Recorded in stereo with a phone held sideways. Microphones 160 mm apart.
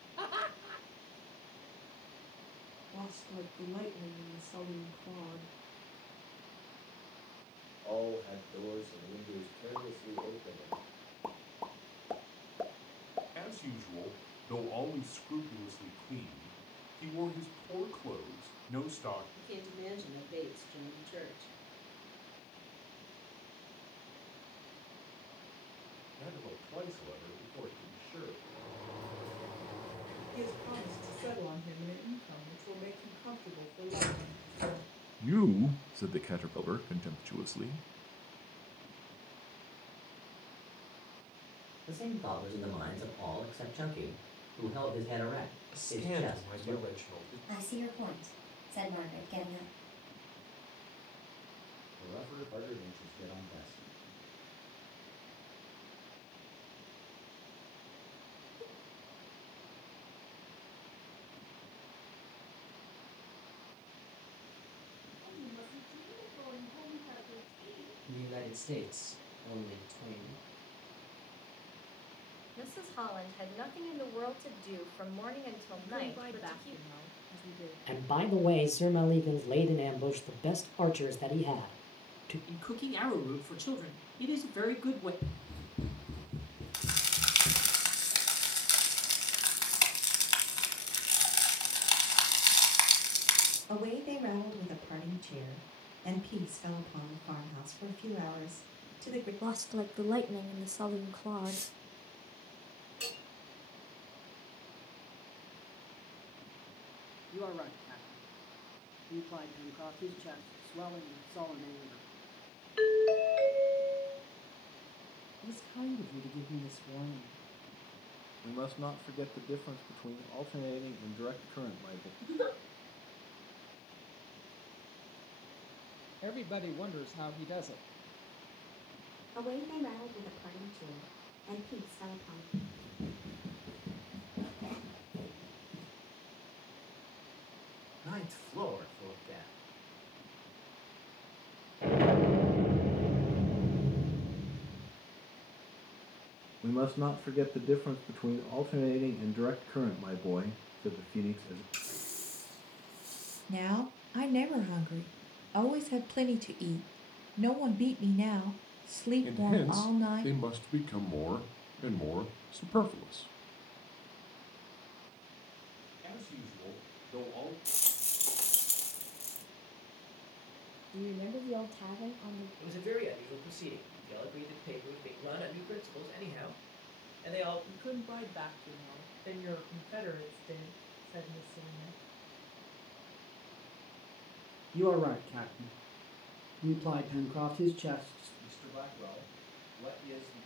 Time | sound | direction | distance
0.2 | laughter | 25° right (ahead or behind) | 1.0 m
2.9 | a woman speaking | 15° right (ahead or behind) | 1.4 m
7.8 | a man speaking | 15° right (ahead or behind) | 4.5 m
9.8 | a pop | 5° right (ahead or behind) | 0.9 m
13.3 | a man speaking | 15° left (ahead or behind) | 1.7 m
19.4 | a woman speaking | 70° right (ahead or behind) | 2 m
26.2 | a man speaking | 20° right (ahead or behind) | 2.5 m
28.4 | a sliding door | 30° right (ahead or behind) | 3 m
30.3 | a woman speaking | 75° right (ahead or behind) | 3 m
33.9 | a cupboard door | 70° right (ahead or behind) | 0.8 m
35.2 | a man speaking | 15° right (ahead or behind) | 0.5 m
41.9 | a man speaking | 35° right (ahead or behind) | 2.5 m
45.7 | a man speaking | 25° left (ahead or behind) | 1.2 m
47.5 | a woman speaking | 50° right (ahead or behind) | 6 m
52.0 | a man speaking | 25° right (ahead or behind) | 2.5 m
58.6 | a cowbell | 30° right (ahead or behind) | 1.2 m
65.2 | a woman speaking | 45° right (ahead or behind) | 5.5 m
68.1 | a man speaking | 65° right (ahead or behind) | 4.5 m
72.6 | a woman speaking | 10° left (ahead or behind) | 1.8 m
75.8 | a woman speaking | centre (ahead or behind) | 1.1 m
77.9 | a man speaking | 45° left (ahead or behind) | 0.8 m
82.5 | a man speaking | 25° left (ahead or behind) | 1.7 m
85.2 | running footsteps | 30° left (ahead or behind) | 0.9 m
86.7 | a crack | 25° left (ahead or behind) | 1.5 m
93.7 | a woman speaking | 55° right (ahead or behind) | 3 m
99.4 | a woman speaking | 25° right (ahead or behind) | 0.9 m
101.5 | tearing paper | 85° right | 3 m
103.0 | a bell | 40° right (ahead or behind) | 6.5 m
107.3 | a man speaking | 5° left (ahead or behind) | 1.1 m
112.8 | a doorbell | 5° left (ahead or behind) | 1.5 m
115.4 | a woman speaking | 35° left (ahead or behind) | 0.8 m
118.4 | a man speaking | 30° left (ahead or behind) | 0.7 m
122.2 | a giggle | 75° right (ahead or behind) | 3 m
126.2 | a woman speaking | 35° left (ahead or behind) | 0.6 m
129.3 | a woman speaking | centre (ahead or behind) | 2.5 m
132.5 | running footsteps | 40° right (ahead or behind) | 2.5 m
138.0 | a man speaking | 20° right (ahead or behind) | 2.5 m
141.8 | an explosion | 70° right (ahead or behind) | 1.4 m
146.6 | a man speaking | 15° right (ahead or behind) | 0.8 m
151.7 | a running tap | 35° right (ahead or behind) | 3 m
153.5 | a woman speaking | 60° right (ahead or behind) | 1.0 m
159.2 | a man speaking | 25° left (ahead or behind) | 0.9 m
166.0 | a man speaking | 40° right (ahead or behind) | 3.5 m
167.7 | a rattle | 40° left (ahead or behind) | 1.0 m
170.9 | a woman speaking | 40° right (ahead or behind) | 0.6 m
172.6 | a man speaking | 60° right (ahead or behind) | 3.5 m
177.7 | a woman speaking | 30° right (ahead or behind) | 1.2 m
179.2 | a woman speaking | 80° right | 4 m
184.7 | a man speaking | 35° right (ahead or behind) | 1.0 m
188.4 | a man speaking | 35° right (ahead or behind) | 5.5 m